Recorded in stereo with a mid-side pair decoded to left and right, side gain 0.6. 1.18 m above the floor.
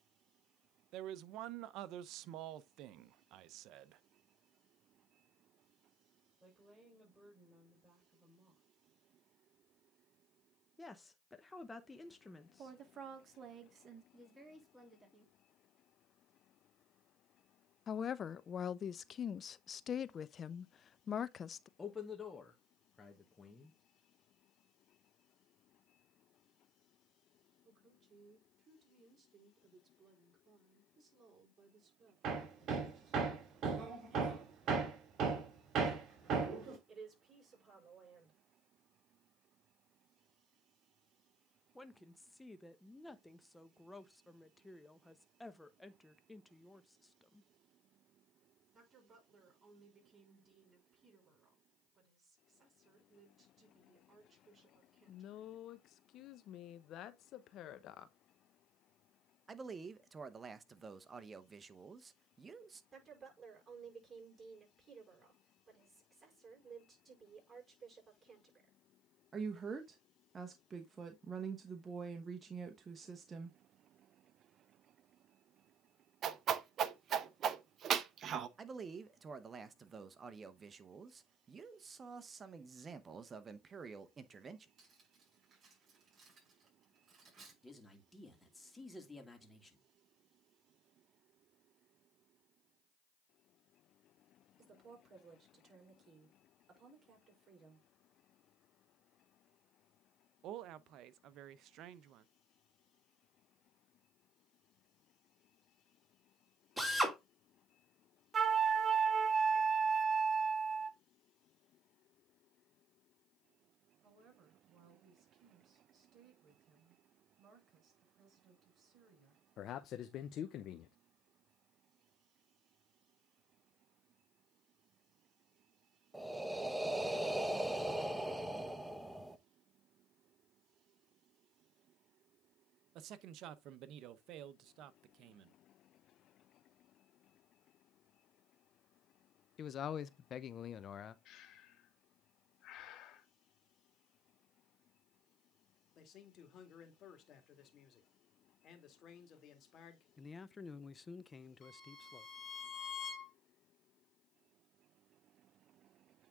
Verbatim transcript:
There is one other small thing, I said. Like laying a burden on the back of a moth. Yes, but how about the instruments? For the frog's legs, and it is very splendid of you. However, while these kings stayed with him, Marcus... Open the door, cried the queen. Okochi, true to the instinct of its blood inclined, is lulled by the spell. It is peace upon the land. One can see that nothing so gross or material has ever entered into your system. Doctor Butler only became Dean of Peterborough, but his successor lived to be Archbishop of Canterbury. No, excuse me, that's a paradox. I believe, toward the last of those audio visuals, used... Doctor Butler only became Dean of Peterborough, but his successor lived to be Archbishop of Canterbury. Are you hurt? Asked Bigfoot, running to the boy and reaching out to assist him. Ow. I believe, toward the last of those audio visuals, you saw some examples of Imperial intervention. It is an idea that seizes the imagination. Is the poor privilege to turn the key upon the captive freedom? All our plays are very strange ones. However, while these kings stayed with him, Marcus, the president of Syria... Perhaps it has been too convenient. A second shot from Benito failed to stop the Cayman. He was always begging Leonora. They seemed to hunger and thirst after this music, and the strains of the inspired... In the afternoon, we soon came to a steep slope.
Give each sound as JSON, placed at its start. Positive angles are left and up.
{"t": 0.9, "sound": "a man speaking", "azimuth_deg": -65, "distance_m": 0.6}
{"t": 6.4, "sound": "a woman speaking", "azimuth_deg": -15, "distance_m": 4.0}
{"t": 10.8, "sound": "a woman speaking", "azimuth_deg": 10, "distance_m": 0.8}
{"t": 12.6, "sound": "a woman speaking", "azimuth_deg": -50, "distance_m": 1.4}
{"t": 14.1, "sound": "a woman speaking", "azimuth_deg": -10, "distance_m": 2.5}
{"t": 17.9, "sound": "a woman speaking", "azimuth_deg": 35, "distance_m": 0.6}
{"t": 21.8, "sound": "a man speaking", "azimuth_deg": 20, "distance_m": 1.4}
{"t": 27.6, "sound": "a woman speaking", "azimuth_deg": -35, "distance_m": 4.0}
{"t": 32.2, "sound": "hammering", "azimuth_deg": -55, "distance_m": 2.5}
{"t": 36.9, "sound": "a woman speaking", "azimuth_deg": -30, "distance_m": 6.0}
{"t": 41.8, "sound": "a woman speaking", "azimuth_deg": 5, "distance_m": 0.9}
{"t": 48.7, "sound": "a woman speaking", "azimuth_deg": -25, "distance_m": 5.5}
{"t": 55.1, "sound": "a woman speaking", "azimuth_deg": 55, "distance_m": 0.8}
{"t": 59.5, "sound": "a man speaking", "azimuth_deg": -30, "distance_m": 0.8}
{"t": 62.9, "sound": "a woman speaking", "azimuth_deg": -30, "distance_m": 6.0}
{"t": 69.3, "sound": "a woman speaking", "azimuth_deg": -30, "distance_m": 0.9}
{"t": 76.2, "sound": "a whoosh", "azimuth_deg": -50, "distance_m": 0.6}
{"t": 78.6, "sound": "a man speaking", "azimuth_deg": -35, "distance_m": 0.7}
{"t": 84.8, "sound": "cutlery clinking", "azimuth_deg": -40, "distance_m": 5.0}
{"t": 87.6, "sound": "a man speaking", "azimuth_deg": 10, "distance_m": 2.5}
{"t": 94.6, "sound": "a woman speaking", "azimuth_deg": -40, "distance_m": 3.5}
{"t": 100.4, "sound": "a woman speaking", "azimuth_deg": -60, "distance_m": 0.6}
{"t": 106.8, "sound": "a drill", "azimuth_deg": -10, "distance_m": 2.5}
{"t": 108.3, "sound": "a flute", "azimuth_deg": -30, "distance_m": 0.9}
{"t": 114.0, "sound": "a woman speaking", "azimuth_deg": -50, "distance_m": 5.0}
{"t": 119.6, "sound": "a man speaking", "azimuth_deg": 55, "distance_m": 0.7}
{"t": 126.1, "sound": "breathing", "azimuth_deg": -10, "distance_m": 0.7}
{"t": 132.9, "sound": "a man speaking", "azimuth_deg": -60, "distance_m": 0.7}
{"t": 139.6, "sound": "a man speaking", "azimuth_deg": 45, "distance_m": 0.5}
{"t": 141.2, "sound": "breathing", "azimuth_deg": 60, "distance_m": 0.7}
{"t": 145.9, "sound": "a man speaking", "azimuth_deg": 50, "distance_m": 2.0}
{"t": 150.2, "sound": "a man speaking", "azimuth_deg": 25, "distance_m": 0.6}
{"t": 151.6, "sound": "a violin", "azimuth_deg": 50, "distance_m": 2.0}